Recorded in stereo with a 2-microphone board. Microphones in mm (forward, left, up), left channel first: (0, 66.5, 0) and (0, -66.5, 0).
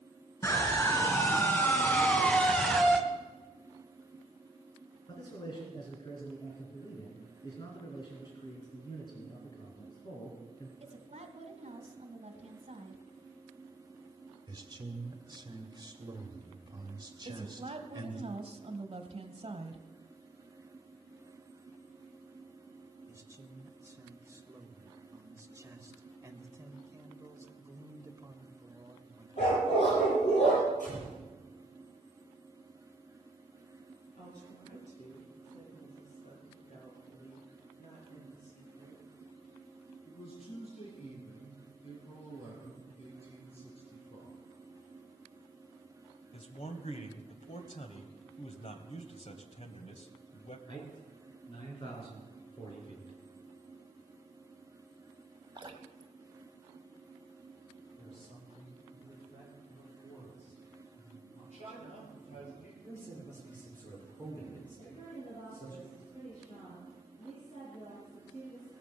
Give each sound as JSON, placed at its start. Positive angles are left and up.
{"t": 0.4, "sound": "a scream", "side_deg": 25, "distance_m": 4.0}
{"t": 5.1, "sound": "a man speaking", "side_deg": 35, "distance_m": 3.5}
{"t": 10.8, "sound": "a woman speaking", "side_deg": -50, "distance_m": 2.0}
{"t": 14.5, "sound": "a man speaking", "side_deg": -30, "distance_m": 1.7}
{"t": 17.2, "sound": "a woman speaking", "side_deg": -45, "distance_m": 1.4}
{"t": 23.1, "sound": "a man speaking", "side_deg": -20, "distance_m": 1.2}
{"t": 29.4, "sound": "a dog barking", "side_deg": 45, "distance_m": 5.5}
{"t": 30.8, "sound": "a gunshot", "side_deg": 75, "distance_m": 7.0}
{"t": 34.1, "sound": "a woman speaking", "side_deg": 55, "distance_m": 5.5}
{"t": 40.0, "sound": "a man speaking", "side_deg": 45, "distance_m": 5.0}
{"t": 46.3, "sound": "a man speaking", "side_deg": 50, "distance_m": 1.5}
{"t": 50.7, "sound": "a man speaking", "side_deg": 35, "distance_m": 4.5}
{"t": 55.6, "sound": "dripping", "side_deg": -35, "distance_m": 1.5}
{"t": 58.0, "sound": "a man speaking", "side_deg": 40, "distance_m": 9.5}
{"t": 61.5, "sound": "a man speaking", "side_deg": 55, "distance_m": 8.0}
{"t": 62.8, "sound": "a man speaking", "side_deg": 20, "distance_m": 8.5}
{"t": 64.8, "sound": "a woman speaking", "side_deg": 45, "distance_m": 4.5}